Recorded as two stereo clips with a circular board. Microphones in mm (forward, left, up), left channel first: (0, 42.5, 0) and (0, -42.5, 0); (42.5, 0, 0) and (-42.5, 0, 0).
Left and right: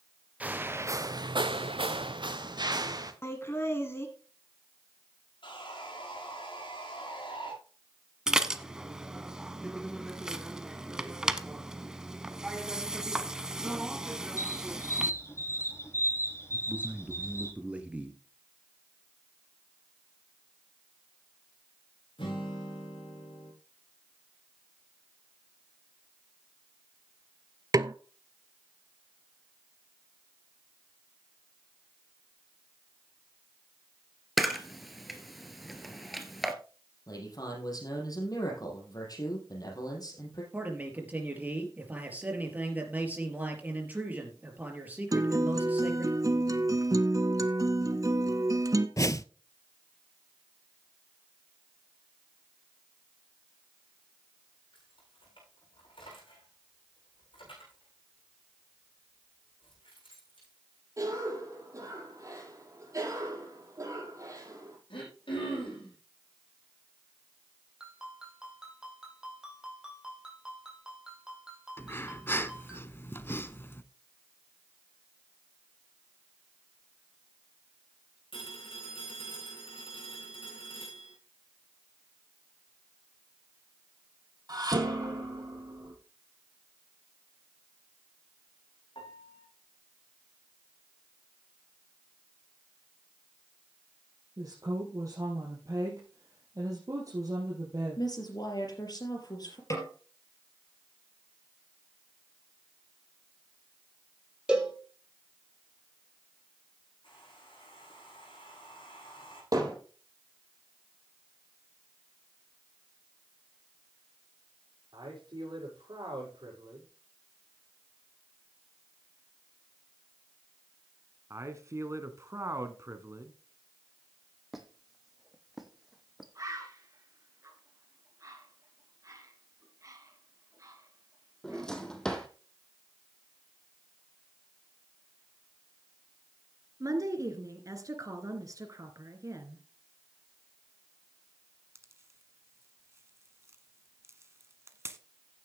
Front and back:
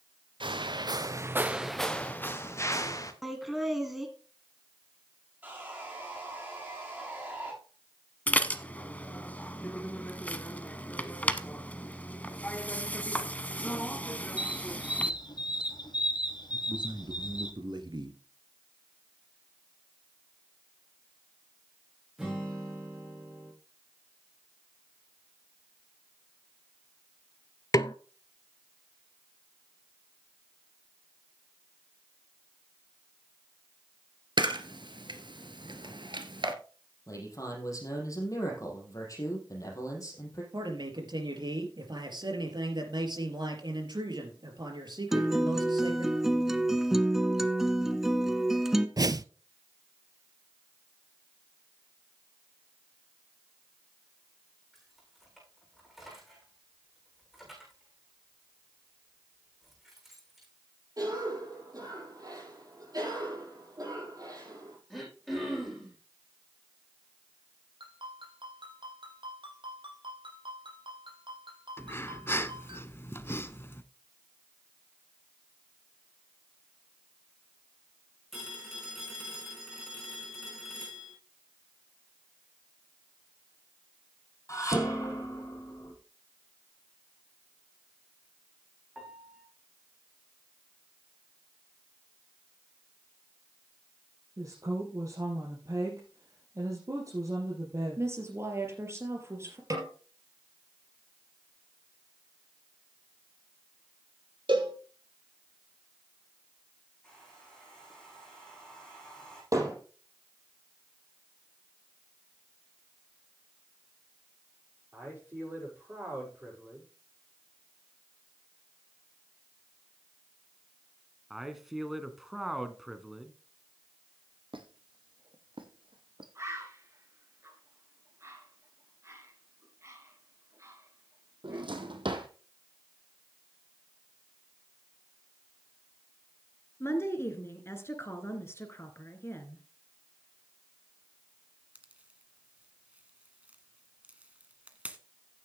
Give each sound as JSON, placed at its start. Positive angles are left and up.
{"t": 0.4, "sound": "footsteps", "azimuth_deg": -165, "distance_m": 1.5}
{"t": 3.2, "sound": "laughter", "azimuth_deg": 95, "distance_m": 1.7}
{"t": 5.4, "sound": "sawing", "azimuth_deg": 110, "distance_m": 7.0}
{"t": 8.3, "sound": "dishes clattering", "azimuth_deg": -25, "distance_m": 0.9}
{"t": 14.4, "sound": "a squeak", "azimuth_deg": 30, "distance_m": 1.8}
{"t": 16.5, "sound": "a man speaking", "azimuth_deg": -165, "distance_m": 2.5}
{"t": 22.2, "sound": "a guitar", "azimuth_deg": 95, "distance_m": 7.0}
{"t": 27.7, "sound": "a snare drum", "azimuth_deg": -45, "distance_m": 0.6}
{"t": 34.4, "sound": "a camera shutter", "azimuth_deg": 180, "distance_m": 1.7}
{"t": 37.1, "sound": "a man speaking", "azimuth_deg": 45, "distance_m": 4.0}
{"t": 40.5, "sound": "a man speaking", "azimuth_deg": -160, "distance_m": 4.0}
{"t": 45.1, "sound": "a guitar", "azimuth_deg": -95, "distance_m": 1.2}
{"t": 49.0, "sound": "a whoosh", "azimuth_deg": 140, "distance_m": 0.5}
{"t": 54.7, "sound": "keys jangling", "azimuth_deg": 90, "distance_m": 9.5}
{"t": 61.0, "sound": "a cough", "azimuth_deg": -140, "distance_m": 6.5}
{"t": 64.9, "sound": "throat clearing", "azimuth_deg": 90, "distance_m": 9.5}
{"t": 67.8, "sound": "a ringtone", "azimuth_deg": -170, "distance_m": 4.0}
{"t": 71.8, "sound": "breathing", "azimuth_deg": 40, "distance_m": 0.6}
{"t": 78.3, "sound": "a phone ringing", "azimuth_deg": 85, "distance_m": 9.0}
{"t": 84.5, "sound": "dishes clattering", "azimuth_deg": -50, "distance_m": 3.5}
{"t": 89.0, "sound": "a piano", "azimuth_deg": 85, "distance_m": 6.5}
{"t": 94.4, "sound": "a woman speaking", "azimuth_deg": -135, "distance_m": 4.0}
{"t": 98.0, "sound": "a woman speaking", "azimuth_deg": 125, "distance_m": 4.0}
{"t": 99.7, "sound": "a snare drum", "azimuth_deg": 135, "distance_m": 4.5}
{"t": 104.5, "sound": "a cowbell", "azimuth_deg": -170, "distance_m": 4.0}
{"t": 107.0, "sound": "a hair dryer", "azimuth_deg": 80, "distance_m": 8.0}
{"t": 109.5, "sound": "hammering", "azimuth_deg": -135, "distance_m": 4.5}
{"t": 114.9, "sound": "a man speaking", "azimuth_deg": -120, "distance_m": 6.5}
{"t": 121.3, "sound": "a man speaking", "azimuth_deg": -95, "distance_m": 1.4}
{"t": 124.5, "sound": "a squeak", "azimuth_deg": 180, "distance_m": 1.8}
{"t": 126.3, "sound": "a bird", "azimuth_deg": -135, "distance_m": 3.0}
{"t": 131.4, "sound": "a drawer", "azimuth_deg": 170, "distance_m": 1.6}
{"t": 136.8, "sound": "a woman speaking", "azimuth_deg": -55, "distance_m": 2.5}
{"t": 141.8, "sound": "a pop", "azimuth_deg": -120, "distance_m": 1.4}